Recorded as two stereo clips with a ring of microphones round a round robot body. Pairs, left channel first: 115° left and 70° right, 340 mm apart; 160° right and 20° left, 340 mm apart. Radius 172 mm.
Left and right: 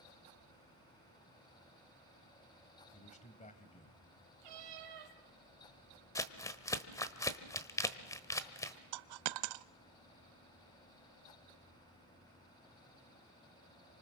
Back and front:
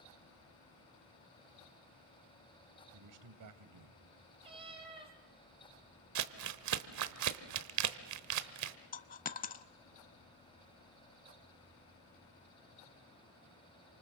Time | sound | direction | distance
2.9 | a man speaking | 45° left | 1.6 m
4.4 | a cat meowing | 55° right | 3 m
6.2 | crumpling | 35° left | 1.2 m
8.9 | a dropped coin | 90° right | 0.6 m